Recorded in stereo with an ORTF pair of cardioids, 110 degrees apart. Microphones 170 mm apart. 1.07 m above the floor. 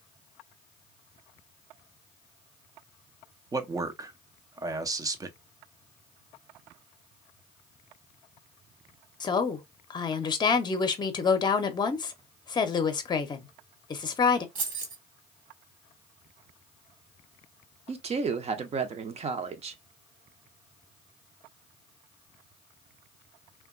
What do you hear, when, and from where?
3.5 s a man speaking: 20° right, 0.6 m
9.2 s a woman speaking: 25° left, 0.7 m
14.6 s keys jangling: 55° right, 1.5 m
17.9 s a woman speaking: 40° right, 0.7 m